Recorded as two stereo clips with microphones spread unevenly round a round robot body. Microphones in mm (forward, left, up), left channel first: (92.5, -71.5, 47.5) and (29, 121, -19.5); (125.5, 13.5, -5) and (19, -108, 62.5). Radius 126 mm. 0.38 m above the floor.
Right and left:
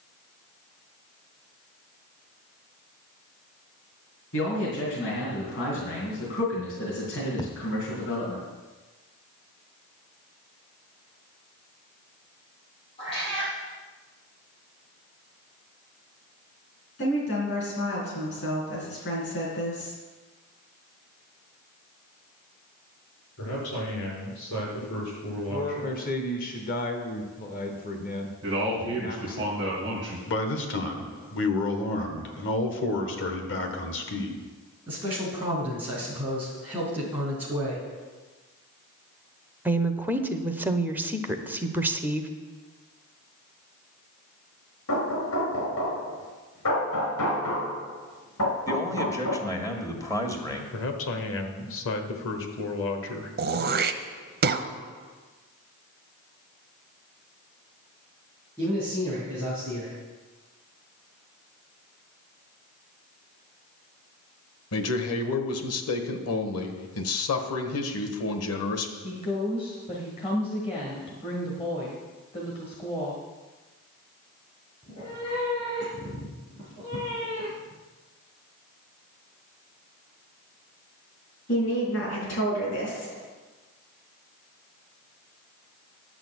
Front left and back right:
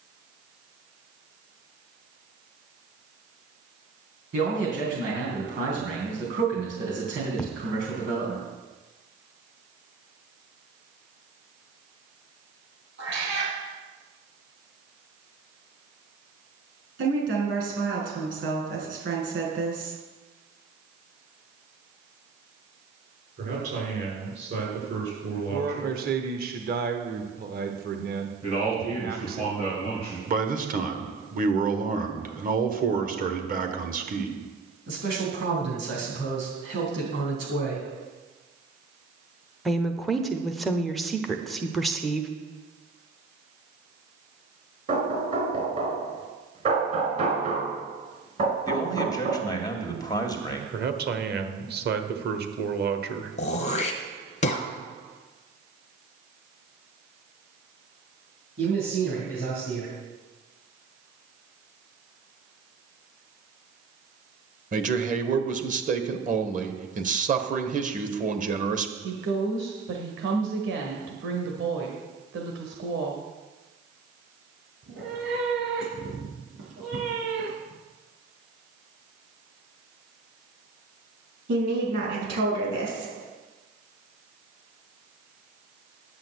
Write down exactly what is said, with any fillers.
The only objection I have to the prize ring is the crookedness that has attended its commercial development. Henry Dunbar smiled to himself as his friend said this. Perhaps I am, sighed the first Warlock. Poor Mercedes should die, replied Ferdinand. It all hinged upon that luncheon. By this time, we were alarmed, and all four started back on ski. A special providence, I suppose, helped it on its way. I am acquainted with some of your secrets, you perceive. The only objection I have to the prize ring. Perhaps I am, sighed the first floor lodger. Even the scenery is austere. Major Hayward was mistaken only in suffering his youthful and generous. He goes, but he comes again to bring the boy, the little squall. You need not have told her this.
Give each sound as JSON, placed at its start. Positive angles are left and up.
{"t": 4.3, "sound": "a man speaking", "azimuth_deg": -120, "distance_m": 3.5}
{"t": 7.4, "sound": "an explosion", "azimuth_deg": 10, "distance_m": 0.9}
{"t": 13.0, "sound": "a cat meowing", "azimuth_deg": -140, "distance_m": 5.0}
{"t": 17.0, "sound": "a woman speaking", "azimuth_deg": -125, "distance_m": 4.0}
{"t": 23.4, "sound": "a man speaking", "azimuth_deg": -110, "distance_m": 6.5}
{"t": 25.4, "sound": "a man speaking", "azimuth_deg": -120, "distance_m": 1.2}
{"t": 28.4, "sound": "a man speaking", "azimuth_deg": 155, "distance_m": 2.0}
{"t": 30.3, "sound": "a man speaking", "azimuth_deg": -95, "distance_m": 1.6}
{"t": 34.9, "sound": "a man speaking", "azimuth_deg": -175, "distance_m": 3.0}
{"t": 39.6, "sound": "a woman speaking", "azimuth_deg": 85, "distance_m": 0.9}
{"t": 44.9, "sound": "knocking", "azimuth_deg": -90, "distance_m": 3.5}
{"t": 48.7, "sound": "a man speaking", "azimuth_deg": 15, "distance_m": 2.0}
{"t": 50.7, "sound": "a man speaking", "azimuth_deg": -105, "distance_m": 1.4}
{"t": 53.4, "sound": "throat clearing", "azimuth_deg": 85, "distance_m": 0.9}
{"t": 58.6, "sound": "a man speaking", "azimuth_deg": -165, "distance_m": 3.5}
{"t": 64.7, "sound": "a man speaking", "azimuth_deg": -80, "distance_m": 1.4}
{"t": 69.0, "sound": "a woman speaking", "azimuth_deg": -150, "distance_m": 1.5}
{"t": 74.8, "sound": "a cat meowing", "azimuth_deg": -140, "distance_m": 3.0}
{"t": 81.5, "sound": "a woman speaking", "azimuth_deg": -120, "distance_m": 5.0}